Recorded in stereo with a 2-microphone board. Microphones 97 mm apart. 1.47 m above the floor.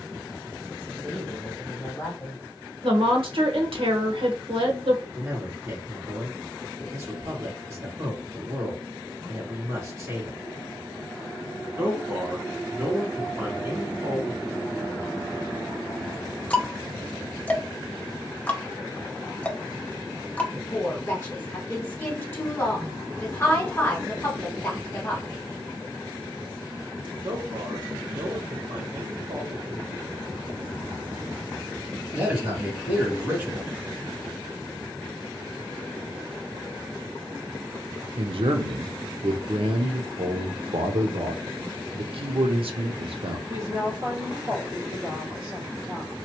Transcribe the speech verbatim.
The monster in terror had fled the... Remember, Dick, my boy, this republic is the hope of the world, and that we must save it. So far, no one can find any fault. The poor wretches have been skinned too long. It is high time the public backed them up. So far, no one can find any fault. That is not made clear in the ritual. In German, with grand, old, father-daughter, the keyword in Swedish is found. He's now finding fault with the dog a second time.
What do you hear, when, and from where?
0.9 s a woman speaking: 10° left (ahead or behind), 1.6 m
2.8 s a woman speaking: 75° right (ahead or behind), 1.2 m
5.1 s a man speaking: 30° right (ahead or behind), 2 m
11.8 s a man speaking: 30° right (ahead or behind), 1.7 m
16.5 s ticking: 15° left (ahead or behind), 0.7 m
20.5 s a woman speaking: 25° left (ahead or behind), 1.9 m
27.2 s a man speaking: 65° right (ahead or behind), 0.9 m
32.1 s a man speaking: 15° right (ahead or behind), 2 m
38.1 s a man speaking: 75° right (ahead or behind), 0.7 m
43.5 s a woman speaking: 55° right (ahead or behind), 1.8 m